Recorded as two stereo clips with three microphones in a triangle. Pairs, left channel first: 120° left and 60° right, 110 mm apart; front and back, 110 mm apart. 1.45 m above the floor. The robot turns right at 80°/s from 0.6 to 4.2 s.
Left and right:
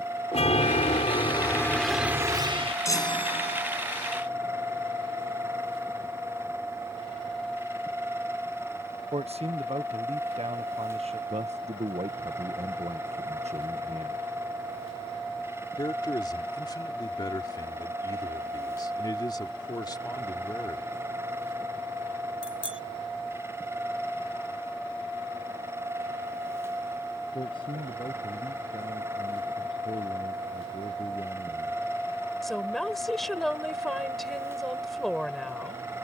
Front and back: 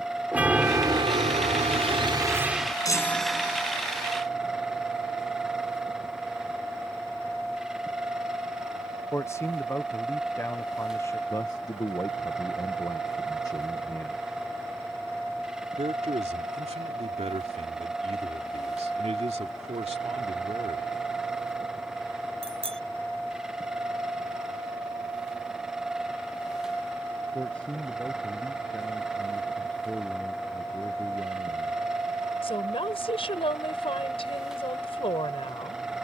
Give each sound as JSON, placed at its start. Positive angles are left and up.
{"t": 0.3, "sound": "a chime", "azimuth_deg": 105}
{"t": 2.9, "sound": "a chime", "azimuth_deg": 55}
{"t": 9.1, "sound": "a man speaking", "azimuth_deg": -65}
{"t": 11.3, "sound": "a man speaking", "azimuth_deg": -60}
{"t": 15.8, "sound": "a man speaking", "azimuth_deg": 170}
{"t": 22.4, "sound": "a bicycle bell", "azimuth_deg": 155}
{"t": 27.4, "sound": "a man speaking", "azimuth_deg": 80}
{"t": 32.4, "sound": "a woman speaking", "azimuth_deg": 30}